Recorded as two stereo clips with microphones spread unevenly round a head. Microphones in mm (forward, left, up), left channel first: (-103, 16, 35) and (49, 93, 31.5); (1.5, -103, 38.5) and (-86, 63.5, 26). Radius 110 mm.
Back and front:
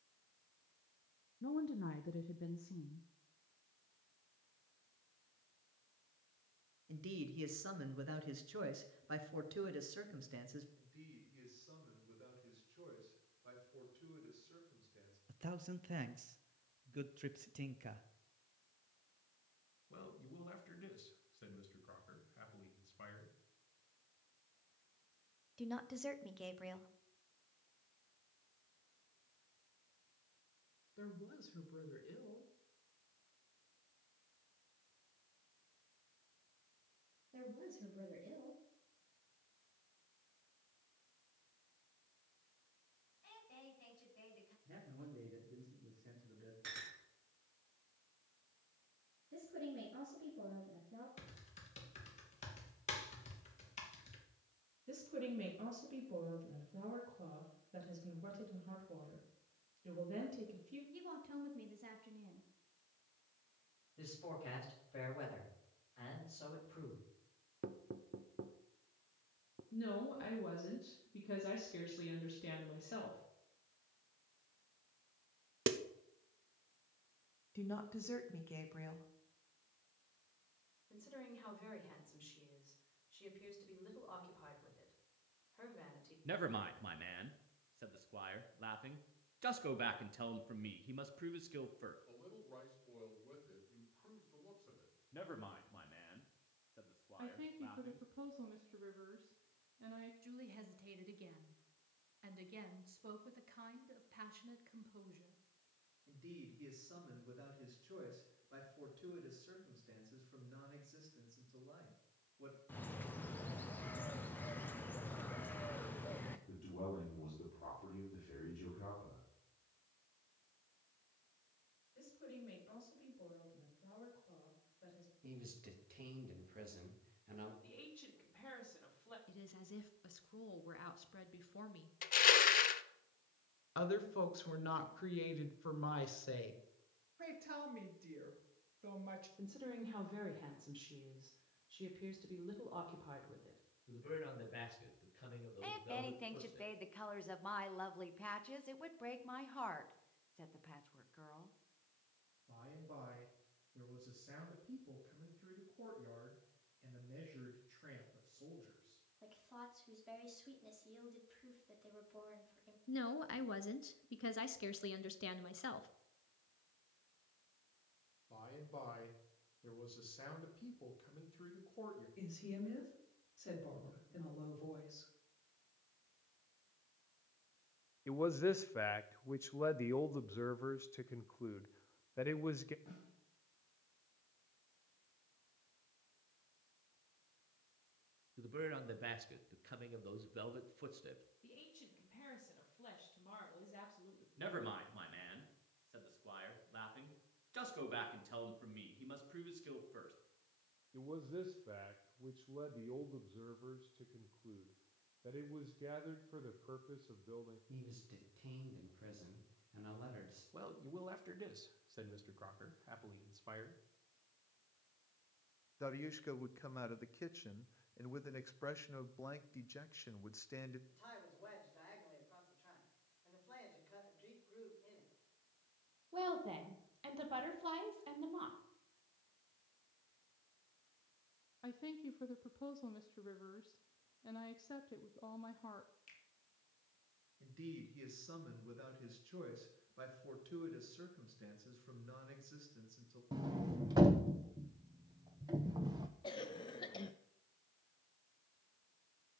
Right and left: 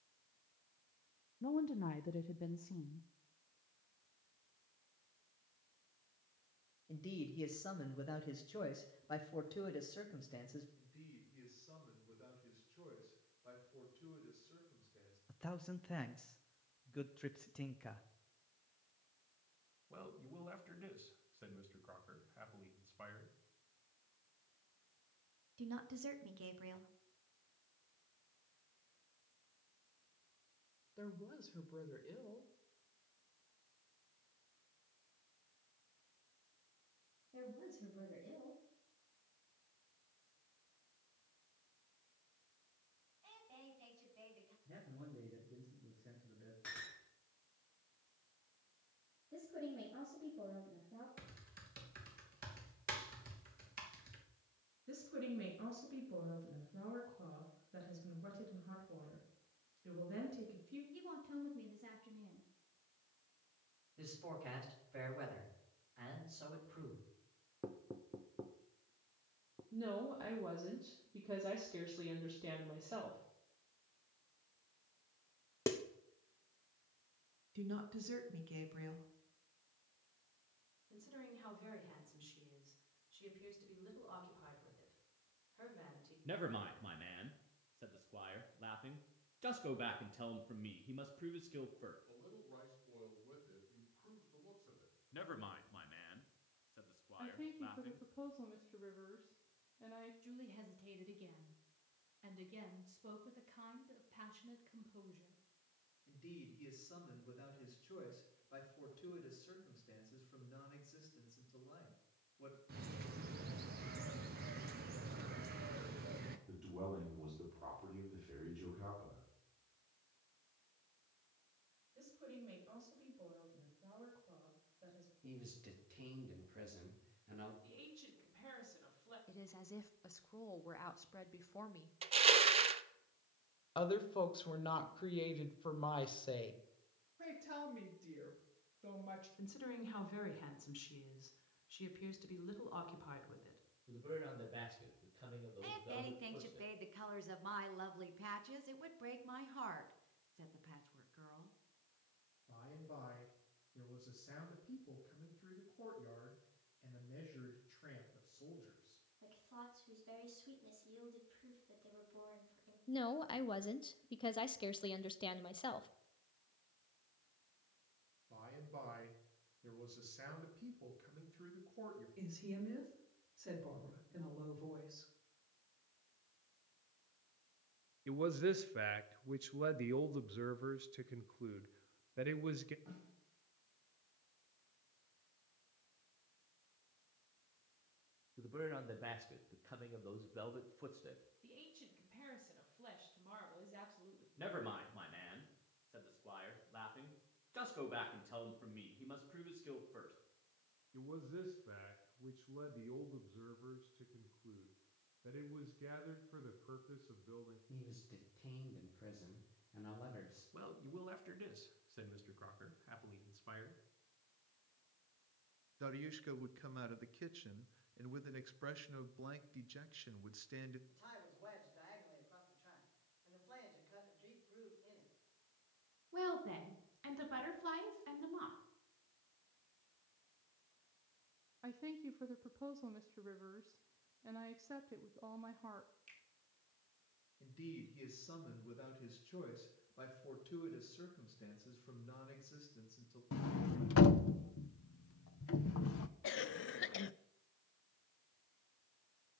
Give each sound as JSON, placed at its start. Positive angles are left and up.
{"t": 1.4, "sound": "a woman speaking", "azimuth_deg": -110, "distance_m": 0.5}
{"t": 6.9, "sound": "a man speaking", "azimuth_deg": 10, "distance_m": 1.4}
{"t": 10.8, "sound": "a man speaking", "azimuth_deg": 40, "distance_m": 5.0}
{"t": 15.3, "sound": "a man speaking", "azimuth_deg": 15, "distance_m": 0.6}
{"t": 19.9, "sound": "a man speaking", "azimuth_deg": -160, "distance_m": 2.5}
{"t": 25.6, "sound": "a woman speaking", "azimuth_deg": 115, "distance_m": 1.4}
{"t": 31.0, "sound": "a woman speaking", "azimuth_deg": -145, "distance_m": 1.6}
{"t": 37.3, "sound": "a woman speaking", "azimuth_deg": 60, "distance_m": 3.5}
{"t": 43.2, "sound": "a woman speaking", "azimuth_deg": 175, "distance_m": 7.0}
{"t": 44.6, "sound": "a man speaking", "azimuth_deg": 60, "distance_m": 4.0}
{"t": 46.6, "sound": "a clink", "azimuth_deg": 20, "distance_m": 2.0}
{"t": 49.3, "sound": "a woman speaking", "azimuth_deg": 40, "distance_m": 3.5}
{"t": 51.2, "sound": "typing on a keyboard", "azimuth_deg": 160, "distance_m": 3.0}
{"t": 54.9, "sound": "a woman speaking", "azimuth_deg": 70, "distance_m": 3.5}
{"t": 60.9, "sound": "a woman speaking", "azimuth_deg": 60, "distance_m": 2.5}
{"t": 64.0, "sound": "a man speaking", "azimuth_deg": 155, "distance_m": 9.0}
{"t": 67.6, "sound": "knocking", "azimuth_deg": 45, "distance_m": 0.6}
{"t": 69.7, "sound": "a woman speaking", "azimuth_deg": -175, "distance_m": 2.0}
{"t": 75.7, "sound": "a snare drum", "azimuth_deg": 15, "distance_m": 0.7}
{"t": 77.5, "sound": "a woman speaking", "azimuth_deg": 130, "distance_m": 1.7}
{"t": 80.9, "sound": "a woman speaking", "azimuth_deg": 130, "distance_m": 6.0}
{"t": 86.2, "sound": "a man speaking", "azimuth_deg": 55, "distance_m": 0.8}
{"t": 92.1, "sound": "a man speaking", "azimuth_deg": 125, "distance_m": 6.0}
{"t": 95.1, "sound": "a man speaking", "azimuth_deg": -75, "distance_m": 1.0}
{"t": 97.2, "sound": "a woman speaking", "azimuth_deg": 20, "distance_m": 1.2}
{"t": 100.2, "sound": "a woman speaking", "azimuth_deg": 55, "distance_m": 1.7}
{"t": 106.1, "sound": "a man speaking", "azimuth_deg": -10, "distance_m": 4.0}
{"t": 112.7, "sound": "a bird", "azimuth_deg": 130, "distance_m": 0.7}
{"t": 116.5, "sound": "a man speaking", "azimuth_deg": 165, "distance_m": 5.5}
{"t": 122.0, "sound": "a woman speaking", "azimuth_deg": 175, "distance_m": 7.0}
{"t": 125.2, "sound": "a man speaking", "azimuth_deg": 60, "distance_m": 3.0}
{"t": 127.6, "sound": "a woman speaking", "azimuth_deg": 125, "distance_m": 6.0}
{"t": 129.3, "sound": "a woman speaking", "azimuth_deg": -135, "distance_m": 1.0}
{"t": 132.0, "sound": "crushing", "azimuth_deg": 175, "distance_m": 0.6}
{"t": 133.8, "sound": "a woman speaking", "azimuth_deg": -125, "distance_m": 1.3}
{"t": 137.2, "sound": "a woman speaking", "azimuth_deg": 60, "distance_m": 2.5}
{"t": 139.4, "sound": "a woman speaking", "azimuth_deg": -45, "distance_m": 1.8}
{"t": 143.9, "sound": "a man speaking", "azimuth_deg": 175, "distance_m": 8.5}
{"t": 145.6, "sound": "a woman speaking", "azimuth_deg": 125, "distance_m": 1.4}
{"t": 152.5, "sound": "a man speaking", "azimuth_deg": -15, "distance_m": 2.5}
{"t": 159.2, "sound": "a woman speaking", "azimuth_deg": 115, "distance_m": 5.0}
{"t": 162.9, "sound": "a woman speaking", "azimuth_deg": -125, "distance_m": 0.8}
{"t": 168.3, "sound": "a man speaking", "azimuth_deg": 150, "distance_m": 3.0}
{"t": 172.2, "sound": "a woman speaking", "azimuth_deg": 160, "distance_m": 6.0}
{"t": 178.1, "sound": "a man speaking", "azimuth_deg": 135, "distance_m": 0.6}
{"t": 182.8, "sound": "a snare drum", "azimuth_deg": 165, "distance_m": 7.0}
{"t": 188.4, "sound": "a man speaking", "azimuth_deg": 40, "distance_m": 1.0}
{"t": 191.4, "sound": "a woman speaking", "azimuth_deg": 165, "distance_m": 3.0}
{"t": 194.4, "sound": "a man speaking", "azimuth_deg": 35, "distance_m": 2.5}
{"t": 200.9, "sound": "a man speaking", "azimuth_deg": 90, "distance_m": 0.9}
{"t": 207.7, "sound": "a man speaking", "azimuth_deg": 15, "distance_m": 1.7}
{"t": 210.5, "sound": "a man speaking", "azimuth_deg": 90, "distance_m": 1.4}
{"t": 215.8, "sound": "a man speaking", "azimuth_deg": 130, "distance_m": 0.8}
{"t": 220.9, "sound": "a man speaking", "azimuth_deg": 130, "distance_m": 6.5}
{"t": 226.1, "sound": "a woman speaking", "azimuth_deg": 85, "distance_m": 2.5}
{"t": 231.6, "sound": "a woman speaking", "azimuth_deg": 180, "distance_m": 0.5}
{"t": 236.1, "sound": "a finger snap", "azimuth_deg": 165, "distance_m": 3.0}
{"t": 237.4, "sound": "a man speaking", "azimuth_deg": 5, "distance_m": 2.5}
{"t": 243.3, "sound": "a sliding door", "azimuth_deg": -45, "distance_m": 0.5}
{"t": 246.2, "sound": "a cough", "azimuth_deg": -85, "distance_m": 0.6}